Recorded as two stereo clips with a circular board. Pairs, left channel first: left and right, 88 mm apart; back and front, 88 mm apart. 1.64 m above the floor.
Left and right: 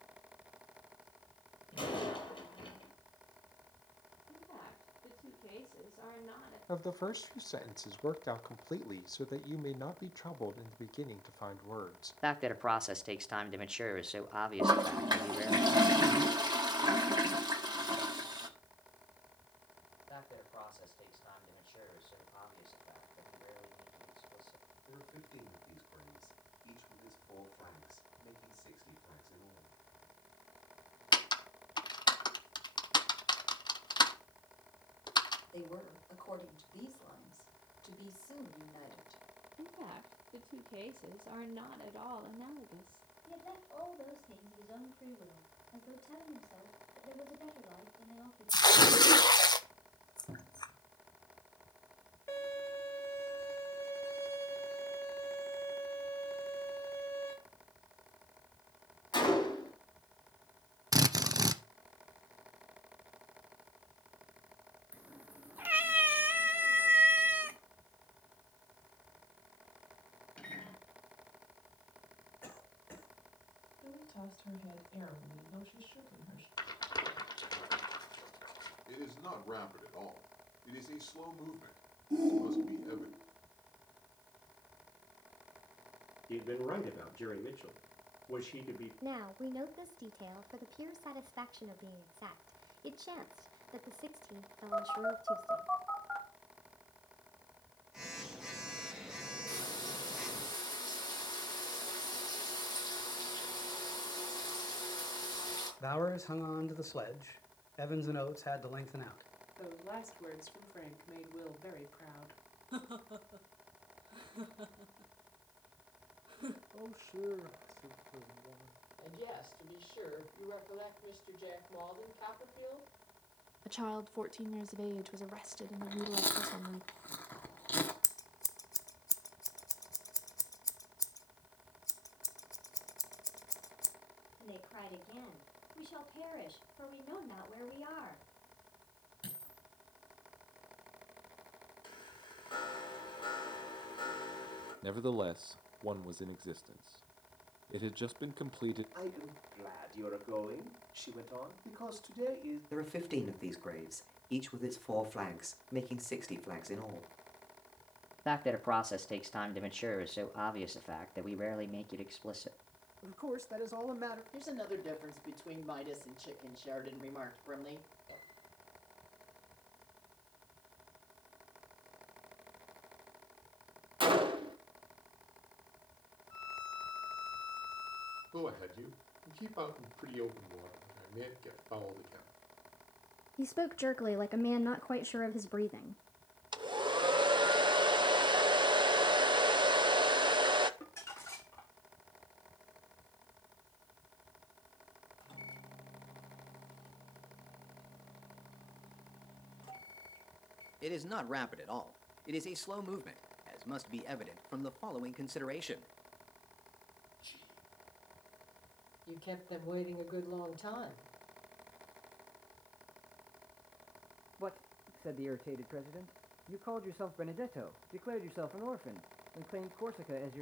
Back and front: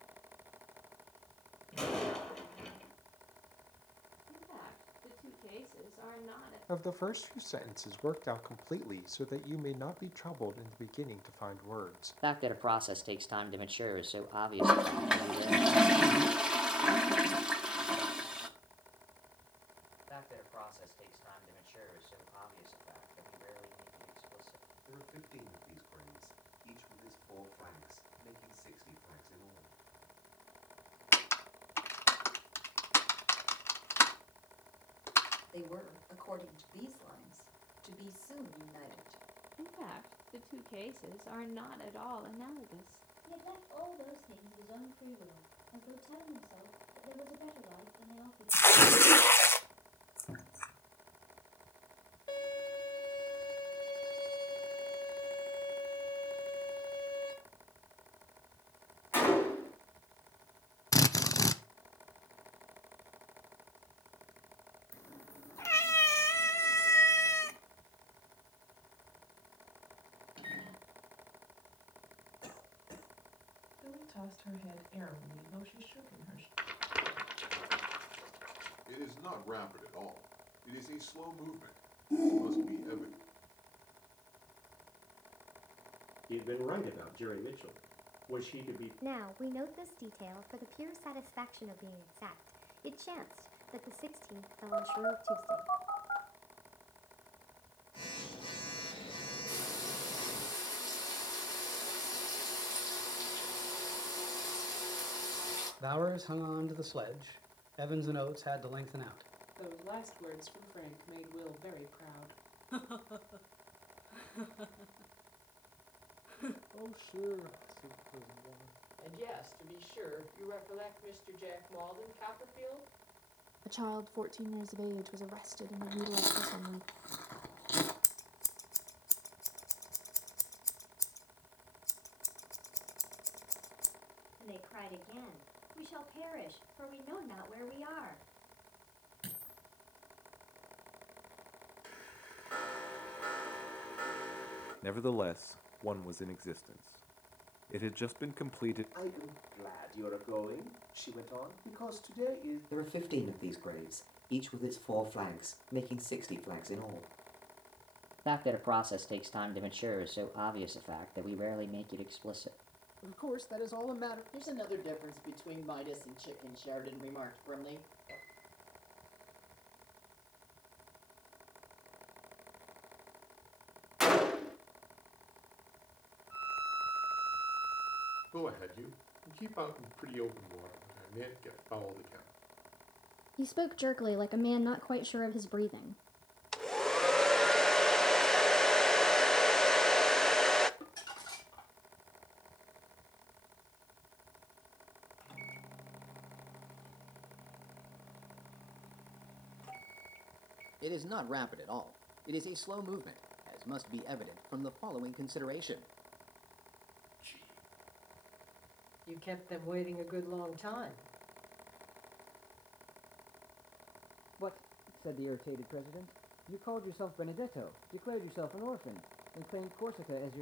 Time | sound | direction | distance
1.7 | a door slam | 100° left | 5 m
4.3 | a woman speaking | 135° left | 4.5 m
6.7 | a man speaking | 130° left | 0.9 m
12.2 | a man speaking | 10° right | 1.0 m
14.6 | a toilet flushing | 80° right | 1.7 m
20.1 | a man speaking | 115° left | 8 m
24.9 | a man speaking | 135° left | 8 m
31.1 | typing on a keyboard | 120° left | 0.9 m
35.5 | a woman speaking | 130° left | 8 m
39.6 | a woman speaking | 100° right | 1.0 m
43.3 | a woman speaking | 165° left | 4 m
48.5 | tearing paper | 120° left | 0.6 m
50.3 | a cupboard door | 115° right | 1.5 m
52.3 | a violin | 150° left | 2.5 m
59.1 | a gunshot | 120° left | 4 m
60.9 | a drill | 130° right | 0.6 m
64.9 | a cat meowing | 145° right | 1.0 m
70.4 | a microwave | 10° left | 1.2 m
72.4 | a cough | 155° left | 5 m
73.8 | a woman speaking | 105° left | 6.5 m
76.6 | a rattle | 75° left | 1.8 m
78.9 | a man speaking | 130° left | 4 m
82.1 | a shout | 120° right | 3.5 m
86.3 | a man speaking | 140° left | 3 m
89.0 | a woman speaking | 55° right | 1.4 m
94.7 | a phone buzzing | 175° right | 3 m
99.5 | frying | 130° left | 6 m
105.8 | a man speaking | 35° left | 1.2 m
109.6 | a woman speaking | 150° left | 3.5 m
112.7 | laughter | 105° right | 1.9 m
116.7 | a man speaking | 140° right | 1.6 m
119.0 | a woman speaking | 115° left | 6.5 m
123.7 | a woman speaking | 10° right | 0.7 m
125.8 | chewing | 140° left | 1.3 m
128.0 | scissors | 135° left | 0.6 m
134.4 | a woman speaking | 120° left | 5.5 m
139.2 | a dropped coin | 110° left | 6.5 m
141.8 | a chime | 110° left | 5 m
144.8 | a man speaking | 115° right | 0.6 m
148.9 | a man speaking | 130° right | 3.5 m
152.7 | a man speaking | straight behind | 2.5 m
158.2 | a man speaking | 5° right | 0.9 m
163.0 | a man speaking | 145° right | 1.2 m
164.3 | a woman speaking | straight behind | 3.5 m
168.1 | a piano | 100° left | 6 m
174.0 | a gunshot | 85° right | 1.2 m
176.3 | a violin | 120° left | 8 m
178.3 | a man speaking | 115° right | 2.5 m
183.4 | a woman speaking | 150° left | 0.6 m
186.5 | a hair dryer | 95° right | 0.6 m
190.8 | crumpling | 145° left | 2 m
195.2 | a microwave | 105° left | 2 m
200.8 | a man speaking | 5° right | 0.8 m
207.2 | whispering | 120° left | 3.5 m
209.1 | a woman speaking | 105° left | 3.5 m
214.4 | a man speaking | 160° right | 0.7 m